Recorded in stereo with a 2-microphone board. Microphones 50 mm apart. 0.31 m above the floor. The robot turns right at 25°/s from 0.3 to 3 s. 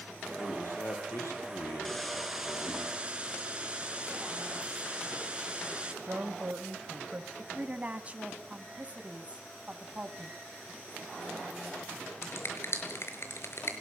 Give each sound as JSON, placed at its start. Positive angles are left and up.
{"t": 0.4, "sound": "a man speaking", "azimuth_deg": 55, "distance_m": 9.0}
{"t": 1.9, "sound": "a hiss", "side_deg": 5, "distance_m": 3.5}
{"t": 6.0, "sound": "a woman speaking", "side_deg": -40, "distance_m": 1.3}
{"t": 7.4, "sound": "a woman speaking", "side_deg": -30, "distance_m": 2.5}
{"t": 12.2, "sound": "a finger snap", "side_deg": 60, "distance_m": 5.0}